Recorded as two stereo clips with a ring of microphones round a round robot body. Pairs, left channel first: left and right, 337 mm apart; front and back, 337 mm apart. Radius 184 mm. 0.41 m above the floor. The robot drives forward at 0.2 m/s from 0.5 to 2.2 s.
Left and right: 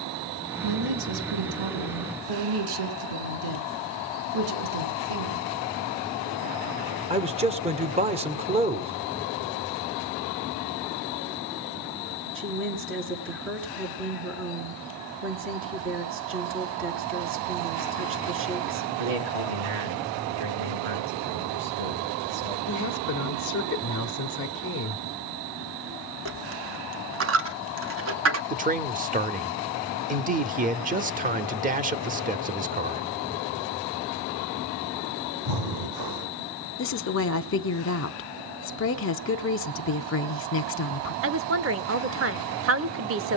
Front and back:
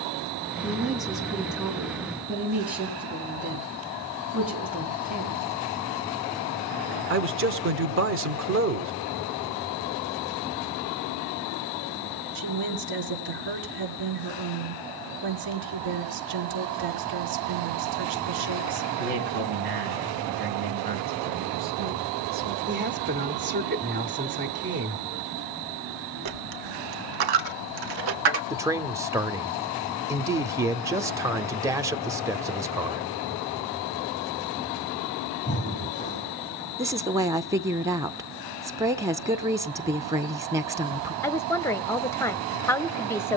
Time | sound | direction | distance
0.6 | a woman speaking | 90° right | 5 m
7.1 | a man speaking | 155° right | 1.8 m
12.3 | a woman speaking | 150° right | 5.5 m
19.0 | a man speaking | 115° right | 7.5 m
22.7 | a woman speaking | 125° left | 1.7 m
26.2 | a dropped coin | 150° right | 1.9 m
28.5 | a man speaking | 110° right | 0.9 m
35.5 | breathing | 70° right | 1.8 m
36.8 | a woman speaking | 105° left | 1.1 m
41.2 | a woman speaking | 80° right | 1.0 m